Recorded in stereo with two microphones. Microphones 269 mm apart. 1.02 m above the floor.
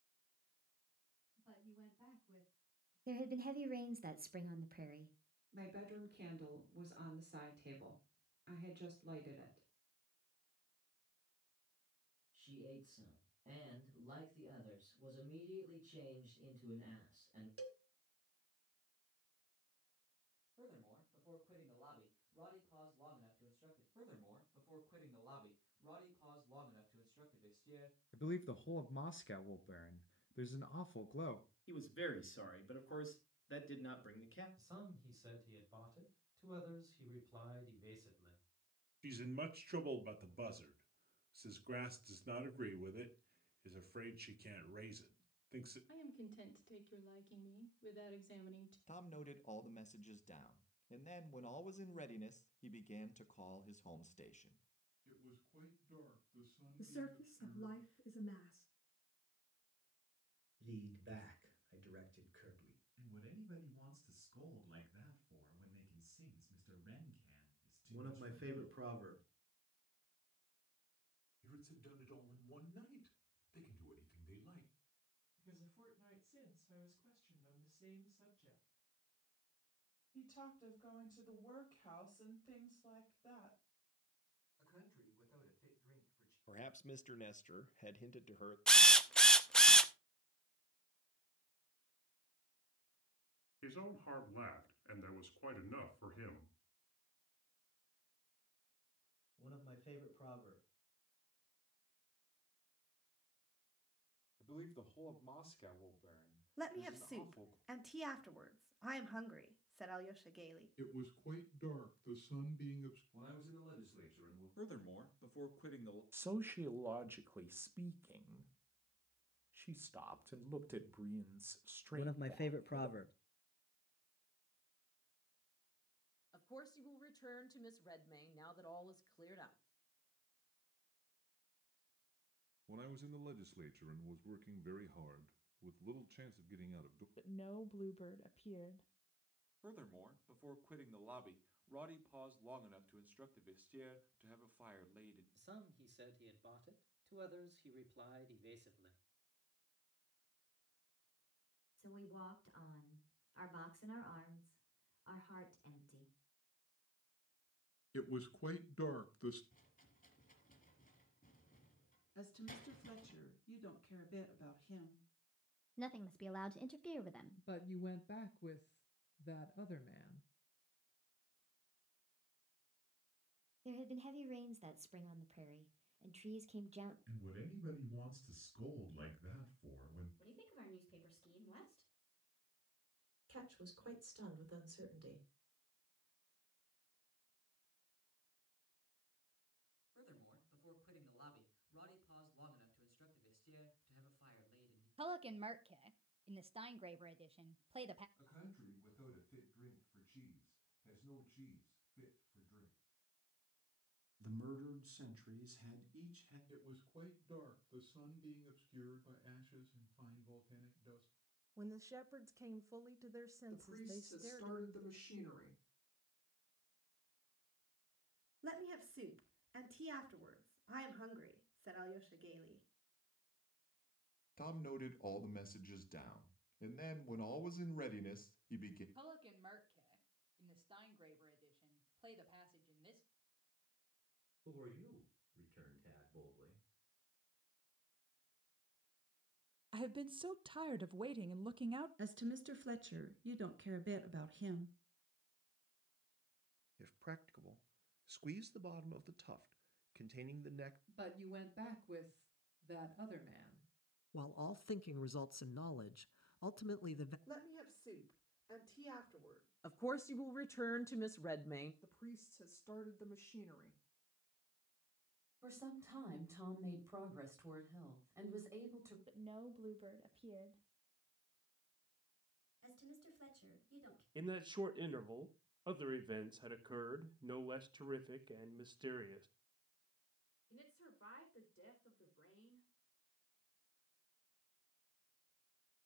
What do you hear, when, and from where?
1.4 s a woman speaking: 15° right (ahead or behind), 9.5 m
3.1 s a woman speaking: 35° right (ahead or behind), 1.1 m
5.5 s a woman speaking: 40° right (ahead or behind), 3.5 m
12.3 s a man speaking: 30° right (ahead or behind), 8.5 m
17.6 s a cowbell: 60° right (ahead or behind), 1.0 m
20.6 s a man speaking: 15° right (ahead or behind), 6.5 m
23.9 s a man speaking: 15° right (ahead or behind), 7.5 m
28.1 s a man speaking: 45° left (ahead or behind), 0.7 m
31.7 s a man speaking: 50° left (ahead or behind), 2 m
34.6 s a man speaking: 15° right (ahead or behind), 6.5 m
39.0 s a man speaking: 35° right (ahead or behind), 1.5 m
45.9 s a woman speaking: 45° left (ahead or behind), 3 m
48.9 s a man speaking: 25° left (ahead or behind), 0.9 m
55.0 s a man speaking: 35° right (ahead or behind), 7.5 m
56.8 s a woman speaking: 50° left (ahead or behind), 1.5 m
60.6 s a man speaking: 45° right (ahead or behind), 4 m
63.0 s a man speaking: 55° right (ahead or behind), 6.5 m
67.9 s a man speaking: 50° right (ahead or behind), 2.5 m
71.4 s a man speaking: 35° left (ahead or behind), 5 m
75.4 s a woman speaking: 25° right (ahead or behind), 8.5 m
80.1 s a woman speaking: 15° left (ahead or behind), 5 m
84.6 s a man speaking: 10° left (ahead or behind), 7.5 m
86.5 s a man speaking: 30° left (ahead or behind), 0.6 m
88.7 s a drill: 5° left (ahead or behind), 0.5 m
93.6 s a man speaking: 70° left (ahead or behind), 2.5 m
99.4 s a man speaking: 25° left (ahead or behind), 4.5 m
104.4 s a man speaking: 20° left (ahead or behind), 2 m
106.6 s a woman speaking: centre (ahead or behind), 1.7 m
110.8 s a man speaking: 40° left (ahead or behind), 3 m
113.1 s a man speaking: 25° right (ahead or behind), 7.5 m
114.6 s a man speaking: 55° left (ahead or behind), 1.6 m
116.1 s a man speaking: 10° right (ahead or behind), 1.1 m
121.9 s a man speaking: 40° left (ahead or behind), 0.5 m
126.3 s a woman speaking: 15° left (ahead or behind), 1.2 m
132.7 s a man speaking: 40° right (ahead or behind), 0.6 m
137.2 s a woman speaking: 25° left (ahead or behind), 0.8 m
139.6 s a man speaking: 5° right (ahead or behind), 1.5 m
145.3 s a man speaking: 40° right (ahead or behind), 2.0 m
151.8 s a woman speaking: 65° left (ahead or behind), 4 m
157.9 s a man speaking: 55° left (ahead or behind), 1.0 m
159.5 s a rattle: 30° left (ahead or behind), 1.6 m
162.2 s a woman speaking: 80° left, 2.5 m
165.8 s a woman speaking: 5° left (ahead or behind), 0.7 m
167.4 s a woman speaking: 40° left (ahead or behind), 0.6 m
173.7 s a woman speaking: 25° right (ahead or behind), 1.2 m
177.1 s a man speaking: 50° right (ahead or behind), 8.5 m
180.2 s a woman speaking: 20° left (ahead or behind), 4.5 m
183.3 s a woman speaking: 60° right (ahead or behind), 4 m
189.9 s a man speaking: 70° left (ahead or behind), 4 m
195.0 s a woman speaking: 20° right (ahead or behind), 0.7 m
198.2 s a man speaking: 10° left (ahead or behind), 7.5 m
204.2 s a man speaking: 55° right (ahead or behind), 1.9 m
206.5 s a man speaking: 20° right (ahead or behind), 4.5 m
211.6 s a woman speaking: 10° right (ahead or behind), 0.8 m
213.5 s a woman speaking: 70° left (ahead or behind), 3 m
218.4 s a woman speaking: 50° right (ahead or behind), 2 m
224.4 s a man speaking: 35° left (ahead or behind), 1.5 m
228.9 s a woman speaking: 20° right (ahead or behind), 2 m
234.4 s a man speaking: 40° right (ahead or behind), 3.5 m
239.7 s a woman speaking: 20° right (ahead or behind), 0.6 m
242.0 s a woman speaking: 45° right (ahead or behind), 0.9 m
246.8 s a man speaking: 40° right (ahead or behind), 0.6 m
250.9 s a woman speaking: 40° right (ahead or behind), 2.0 m
254.1 s a man speaking: 75° left (ahead or behind), 0.5 m
257.3 s a woman speaking: 10° left (ahead or behind), 3 m
259.6 s a woman speaking: 10° left (ahead or behind), 0.5 m
261.8 s a woman speaking: 10° left (ahead or behind), 1.2 m
265.4 s a woman speaking: 10° right (ahead or behind), 4 m
269.1 s a woman speaking: 20° right (ahead or behind), 1.4 m
272.6 s a woman speaking: 65° right (ahead or behind), 4 m
274.1 s a man speaking: 15° right (ahead or behind), 1.0 m
280.5 s a woman speaking: 55° left (ahead or behind), 4 m